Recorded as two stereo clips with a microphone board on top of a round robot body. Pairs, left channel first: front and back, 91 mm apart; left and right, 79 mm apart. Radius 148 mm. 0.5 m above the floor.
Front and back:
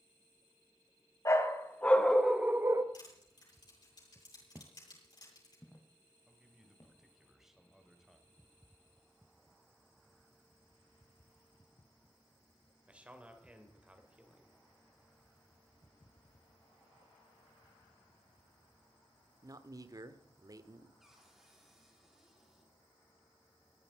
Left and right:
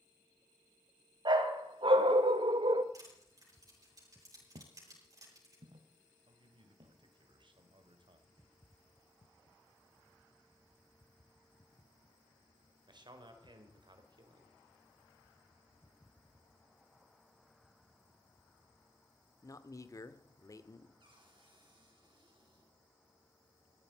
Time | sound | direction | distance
1.2 | a dog barking | 60° right | 1.7 m
2.9 | crushing | 45° right | 9.5 m
4.5 | footsteps | 105° right | 0.9 m
6.2 | a man speaking | 95° right | 3 m
12.9 | a man speaking | 105° right | 3 m
19.4 | a man speaking | 135° left | 1.5 m
21.0 | a cupboard door | 95° right | 5.5 m